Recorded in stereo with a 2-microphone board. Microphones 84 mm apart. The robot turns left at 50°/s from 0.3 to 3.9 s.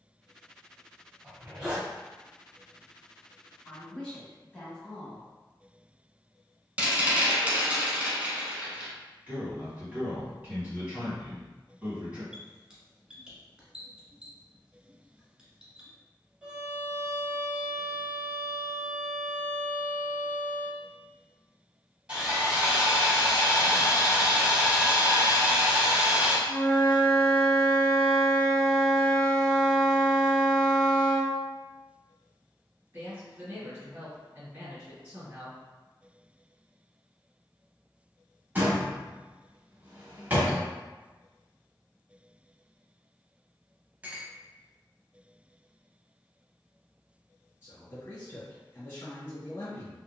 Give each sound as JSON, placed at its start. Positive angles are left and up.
{"t": 1.2, "sound": "a zipper", "side_deg": -20, "distance_m": 1.5}
{"t": 3.6, "sound": "a woman speaking", "side_deg": 20, "distance_m": 1.2}
{"t": 6.8, "sound": "a rattle", "side_deg": -20, "distance_m": 1.0}
{"t": 9.3, "sound": "a man speaking", "side_deg": -20, "distance_m": 1.9}
{"t": 12.3, "sound": "a squeak", "side_deg": -10, "distance_m": 1.0}
{"t": 16.4, "sound": "a violin", "side_deg": -15, "distance_m": 1.2}
{"t": 22.1, "sound": "sawing", "side_deg": -15, "distance_m": 1.6}
{"t": 26.5, "sound": "a flute", "side_deg": 25, "distance_m": 0.9}
{"t": 32.9, "sound": "a man speaking", "side_deg": -35, "distance_m": 1.4}
{"t": 38.5, "sound": "a door slam", "side_deg": -20, "distance_m": 1.0}
{"t": 44.0, "sound": "a clink", "side_deg": -20, "distance_m": 0.6}
{"t": 47.6, "sound": "a man speaking", "side_deg": 35, "distance_m": 1.3}